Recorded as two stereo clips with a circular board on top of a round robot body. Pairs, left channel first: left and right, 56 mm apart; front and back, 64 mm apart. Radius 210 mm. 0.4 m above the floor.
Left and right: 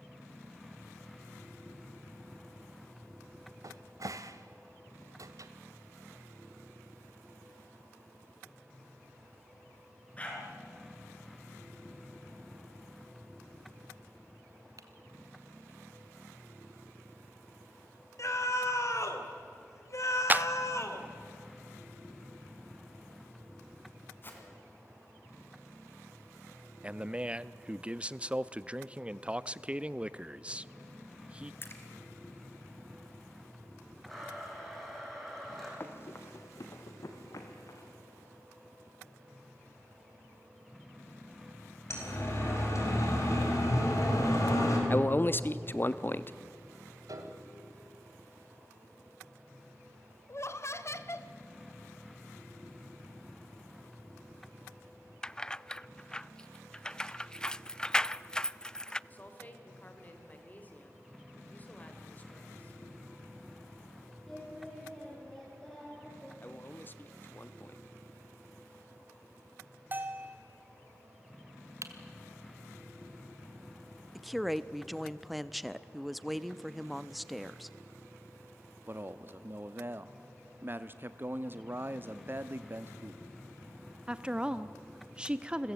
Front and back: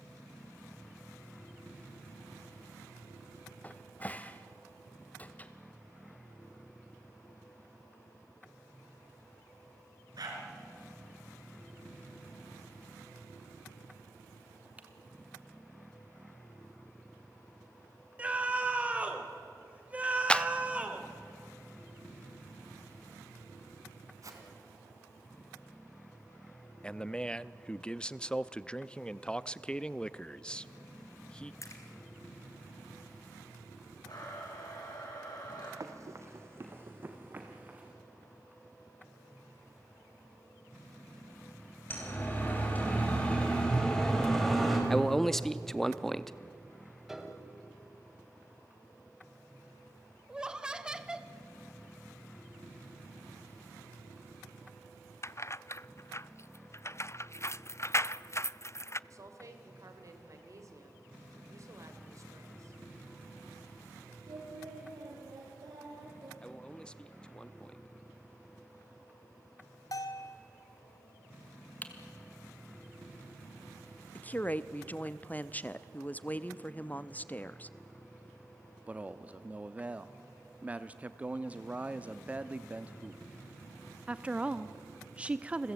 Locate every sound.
3.6 s a cupboard door: 70° right, 0.9 m
10.2 s a dog barking: 155° left, 4 m
14.8 s typing on a keyboard: 110° right, 0.8 m
18.2 s a scream: 110° left, 3.5 m
20.3 s a clap: 65° right, 0.8 m
24.2 s a whoosh: 145° left, 3 m
26.8 s a man speaking: 55° right, 0.8 m
31.6 s a splash: 40° left, 2 m
34.1 s a blender: 5° left, 7 m
35.8 s running footsteps: 140° left, 1.5 m; by 37.9 s 110° left, 3 m
41.9 s a siren: 55° left, 6 m; by 44.8 s 90° left, 5 m
44.9 s a man speaking: 80° left, 0.9 m
47.1 s a piano: 95° right, 2 m
50.3 s laughter: 105° left, 1.6 m
55.2 s keys jangling: 20° left, 0.6 m
59.1 s a woman speaking: 150° left, 3 m
64.3 s singing: 170° left, 6 m
66.4 s a man speaking: 70° left, 1.2 m
69.9 s a bell: 35° right, 0.8 m
71.8 s typing on a keyboard: 65° right, 1.8 m
74.2 s a woman speaking: straight ahead, 0.8 m
78.9 s a man speaking: 120° right, 1.1 m
84.1 s a woman speaking: 135° right, 0.9 m